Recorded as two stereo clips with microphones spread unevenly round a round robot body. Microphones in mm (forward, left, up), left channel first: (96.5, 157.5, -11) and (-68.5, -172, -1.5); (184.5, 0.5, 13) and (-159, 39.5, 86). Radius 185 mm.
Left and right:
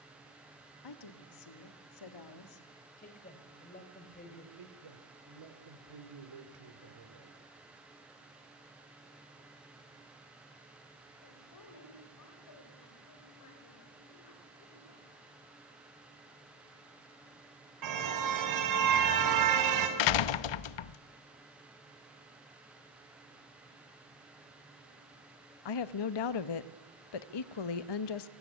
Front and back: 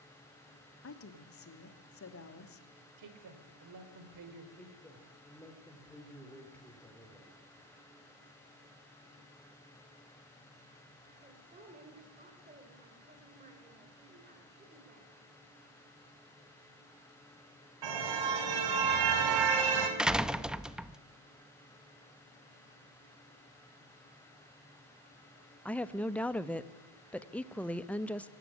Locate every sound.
0.8 s a woman speaking: 35° left, 2 m
3.0 s a man speaking: 135° left, 3.5 m
4.5 s a man speaking: 90° right, 2.5 m
11.2 s a woman speaking: 105° left, 3.5 m
17.8 s a car horn: 160° right, 4 m
20.0 s a door slam: 80° left, 0.7 m
25.6 s a woman speaking: 75° left, 1.0 m